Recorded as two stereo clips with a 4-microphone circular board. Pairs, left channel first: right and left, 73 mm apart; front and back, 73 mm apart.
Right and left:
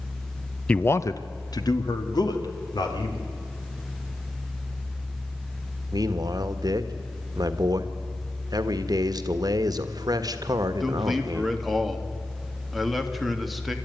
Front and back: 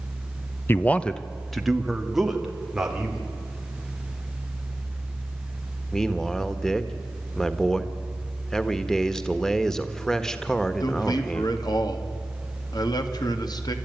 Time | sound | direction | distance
0.7 | a man speaking | 25° right | 0.7 m
5.9 | a man speaking | 80° left | 1.5 m
10.8 | a man speaking | straight ahead | 2 m